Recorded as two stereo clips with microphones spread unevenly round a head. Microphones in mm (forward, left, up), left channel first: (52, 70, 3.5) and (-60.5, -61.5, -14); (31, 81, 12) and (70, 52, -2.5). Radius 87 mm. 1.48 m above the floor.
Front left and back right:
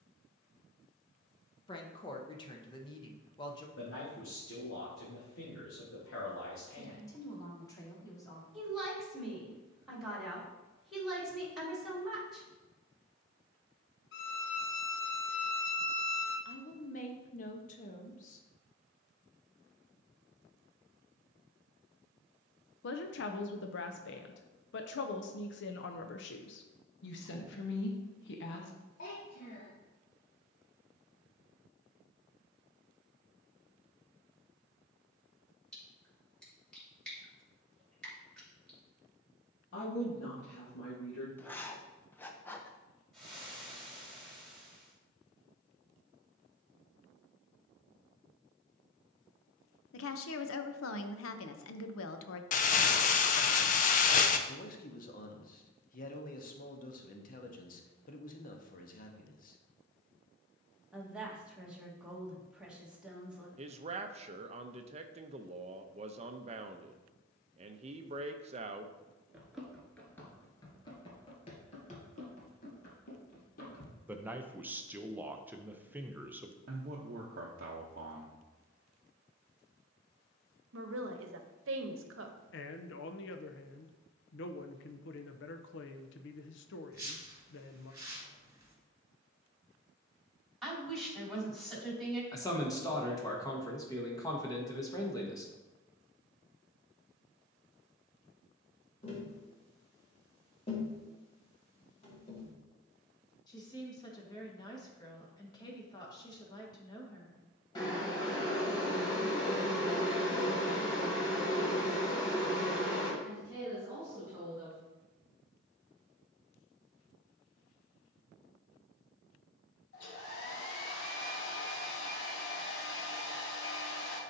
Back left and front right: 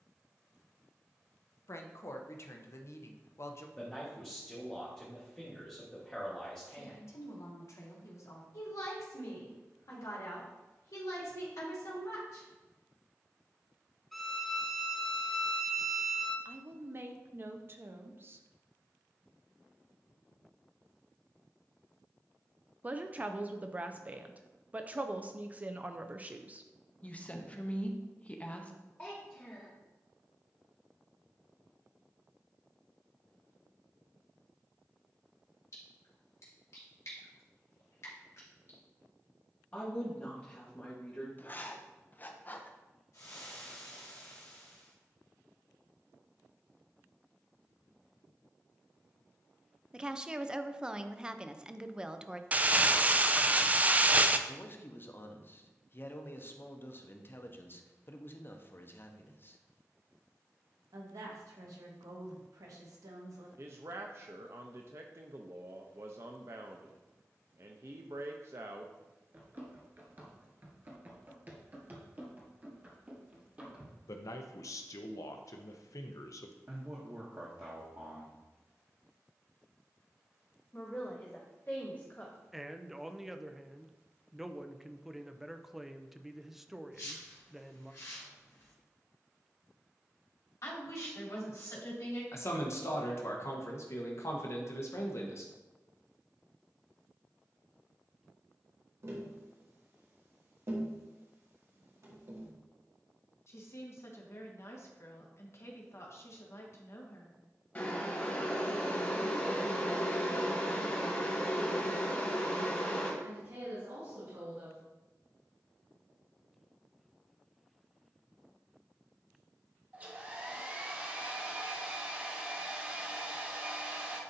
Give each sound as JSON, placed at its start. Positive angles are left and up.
{"t": 1.7, "sound": "a woman speaking", "azimuth_deg": 115, "distance_m": 0.8}
{"t": 3.8, "sound": "a man speaking", "azimuth_deg": 65, "distance_m": 1.5}
{"t": 6.7, "sound": "a woman speaking", "azimuth_deg": 120, "distance_m": 1.8}
{"t": 8.5, "sound": "a woman speaking", "azimuth_deg": 140, "distance_m": 3.0}
{"t": 14.1, "sound": "a violin", "azimuth_deg": 65, "distance_m": 1.1}
{"t": 16.4, "sound": "a woman speaking", "azimuth_deg": 0, "distance_m": 0.8}
{"t": 22.8, "sound": "a woman speaking", "azimuth_deg": 30, "distance_m": 0.5}
{"t": 27.0, "sound": "a woman speaking", "azimuth_deg": 75, "distance_m": 0.9}
{"t": 29.0, "sound": "a child speaking", "azimuth_deg": 85, "distance_m": 1.2}
{"t": 35.7, "sound": "a splash", "azimuth_deg": 135, "distance_m": 2.5}
{"t": 39.7, "sound": "a woman speaking", "azimuth_deg": 80, "distance_m": 1.4}
{"t": 41.4, "sound": "writing", "azimuth_deg": 120, "distance_m": 0.7}
{"t": 43.1, "sound": "frying", "azimuth_deg": 140, "distance_m": 3.5}
{"t": 49.9, "sound": "a woman speaking", "azimuth_deg": 40, "distance_m": 0.7}
{"t": 52.5, "sound": "crumpling", "azimuth_deg": 30, "distance_m": 0.5}
{"t": 54.5, "sound": "a man speaking", "azimuth_deg": 95, "distance_m": 0.9}
{"t": 60.9, "sound": "a woman speaking", "azimuth_deg": -45, "distance_m": 1.4}
{"t": 63.6, "sound": "a man speaking", "azimuth_deg": -75, "distance_m": 0.5}
{"t": 69.3, "sound": "running footsteps", "azimuth_deg": -45, "distance_m": 1.5}
{"t": 74.1, "sound": "a man speaking", "azimuth_deg": 150, "distance_m": 0.6}
{"t": 76.7, "sound": "a man speaking", "azimuth_deg": -95, "distance_m": 0.7}
{"t": 80.7, "sound": "a woman speaking", "azimuth_deg": -135, "distance_m": 0.8}
{"t": 82.5, "sound": "a man speaking", "azimuth_deg": 55, "distance_m": 0.6}
{"t": 86.9, "sound": "a whoosh", "azimuth_deg": 155, "distance_m": 2.5}
{"t": 90.6, "sound": "a woman speaking", "azimuth_deg": 140, "distance_m": 3.5}
{"t": 92.3, "sound": "a man speaking", "azimuth_deg": 120, "distance_m": 1.3}
{"t": 99.0, "sound": "tapping", "azimuth_deg": -5, "distance_m": 2.0}
{"t": 103.5, "sound": "a woman speaking", "azimuth_deg": 115, "distance_m": 1.5}
{"t": 107.8, "sound": "boiling", "azimuth_deg": 105, "distance_m": 2.0}
{"t": 113.2, "sound": "a woman speaking", "azimuth_deg": -60, "distance_m": 3.0}
{"t": 119.9, "sound": "a hair dryer", "azimuth_deg": 20, "distance_m": 1.5}